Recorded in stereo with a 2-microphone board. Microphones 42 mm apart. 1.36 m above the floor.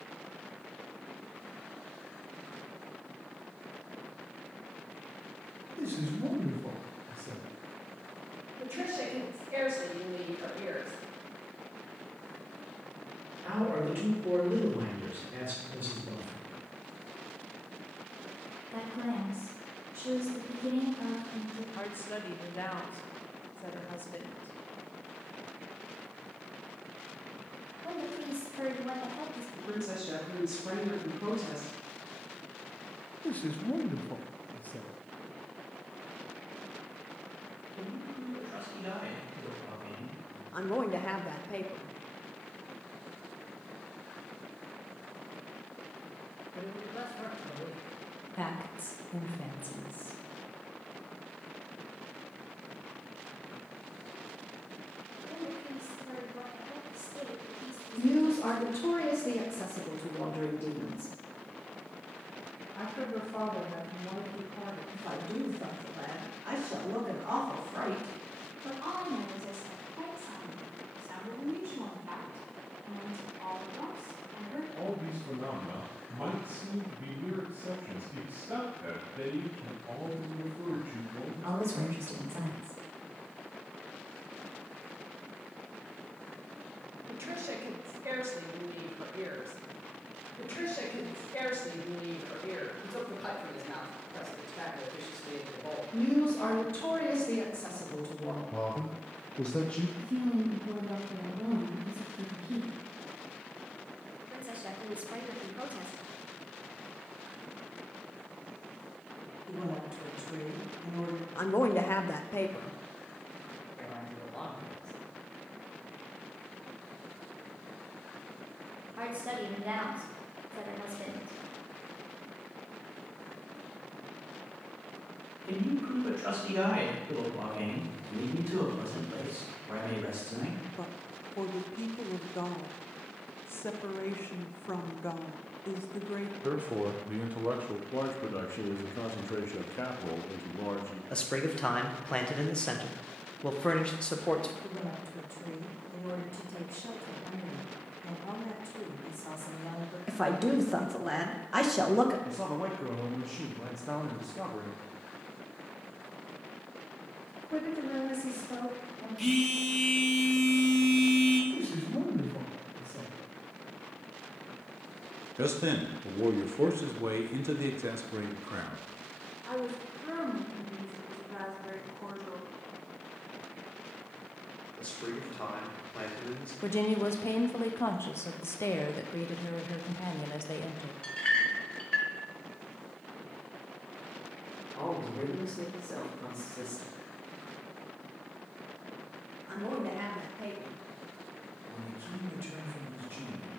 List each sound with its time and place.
5.8 s a man speaking: 80° right, 1.3 m
8.6 s a woman speaking: 85° right, 3.5 m
13.4 s a man speaking: 65° right (ahead or behind), 2.5 m
18.7 s a woman speaking: 80° right, 2.5 m
21.8 s a woman speaking: 50° left (ahead or behind), 0.8 m
27.8 s a woman speaking: 45° right (ahead or behind), 1.3 m
29.6 s a woman speaking: 45° right (ahead or behind), 1.4 m
33.2 s a man speaking: 40° left (ahead or behind), 0.5 m
37.7 s a man speaking: 60° right (ahead or behind), 3.5 m
40.5 s a woman speaking: 30° left (ahead or behind), 0.5 m
46.5 s a man speaking: 85° left, 1.4 m
48.4 s a woman speaking: 50° left (ahead or behind), 1.0 m
55.3 s a woman speaking: 85° right, 3 m
58.0 s a woman speaking: 65° left (ahead or behind), 0.8 m
62.8 s a woman speaking: 30° left (ahead or behind), 1.4 m
64.9 s a woman speaking: 80° right, 3 m
68.8 s a woman speaking: 80° right, 3 m
74.7 s a man speaking: 55° right (ahead or behind), 3 m
81.4 s a woman speaking: 80° right, 1.6 m
87.1 s a woman speaking: 75° right (ahead or behind), 1.0 m
90.4 s a woman speaking: 55° left (ahead or behind), 1.6 m
92.8 s a man speaking: 5° left (ahead or behind), 1.6 m
95.9 s a woman speaking: 60° left (ahead or behind), 2.5 m
98.5 s a man speaking: 25° left (ahead or behind), 0.5 m
100.0 s a woman speaking: 45° right (ahead or behind), 1.5 m
104.2 s a woman speaking: 35° right (ahead or behind), 0.8 m
109.5 s a woman speaking: 20° right (ahead or behind), 1.4 m
111.3 s a woman speaking: 60° left (ahead or behind), 0.5 m
113.8 s a man speaking: 20° left (ahead or behind), 1.4 m
119.0 s a woman speaking: 40° right (ahead or behind), 0.8 m
125.5 s a man speaking: 85° right, 3 m
130.8 s a woman speaking: 70° left (ahead or behind), 0.6 m
136.4 s a man speaking: 35° right (ahead or behind), 0.6 m
137.9 s a man speaking: 80° left, 0.6 m
141.1 s a man speaking: 25° left (ahead or behind), 0.7 m
144.6 s a woman speaking: 70° left (ahead or behind), 1.1 m
150.1 s a woman speaking: 5° right (ahead or behind), 0.8 m
152.2 s a man speaking: 5° left (ahead or behind), 0.7 m
157.3 s a woman speaking: 75° left (ahead or behind), 2.5 m
159.2 s a phone buzzing: centre (ahead or behind), 1.3 m
161.5 s a man speaking: 60° left (ahead or behind), 1.9 m
165.4 s a man speaking: 90° right, 0.6 m
169.5 s a woman speaking: 5° right (ahead or behind), 1.2 m
174.8 s a man speaking: 35° left (ahead or behind), 1.3 m
176.6 s a woman speaking: 70° left (ahead or behind), 0.6 m
181.0 s a clink: 25° left (ahead or behind), 0.6 m
184.7 s a man speaking: 30° left (ahead or behind), 1.5 m
189.5 s a woman speaking: 75° right (ahead or behind), 1.8 m
191.7 s a man speaking: 60° right (ahead or behind), 1.5 m